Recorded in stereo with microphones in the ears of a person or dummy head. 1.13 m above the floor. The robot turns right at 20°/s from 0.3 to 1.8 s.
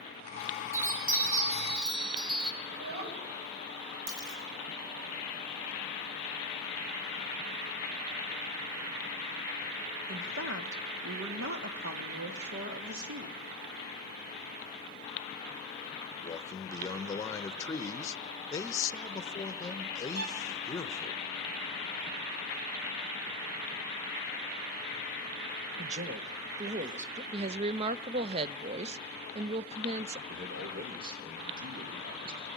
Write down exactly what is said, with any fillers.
In fact, we were not accompanied for a rescue. Walking beyond the line of trees, they saw before them a fearful Joe, boys, he has a remarkable head voice and will commence.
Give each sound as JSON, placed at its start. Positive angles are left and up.
{"t": 0.7, "sound": "a chime", "side_deg": -55, "distance_m": 3.5}
{"t": 2.7, "sound": "a child speaking", "side_deg": -55, "distance_m": 4.5}
{"t": 4.1, "sound": "a dropped coin", "side_deg": -70, "distance_m": 8.5}
{"t": 10.1, "sound": "a woman speaking", "side_deg": -75, "distance_m": 2.0}
{"t": 16.2, "sound": "a man speaking", "side_deg": 10, "distance_m": 1.2}
{"t": 20.1, "sound": "a violin", "side_deg": -70, "distance_m": 3.0}
{"t": 25.8, "sound": "a man speaking", "side_deg": -45, "distance_m": 1.1}
{"t": 27.3, "sound": "a woman speaking", "side_deg": -40, "distance_m": 0.5}
{"t": 30.3, "sound": "a man speaking", "side_deg": -55, "distance_m": 3.0}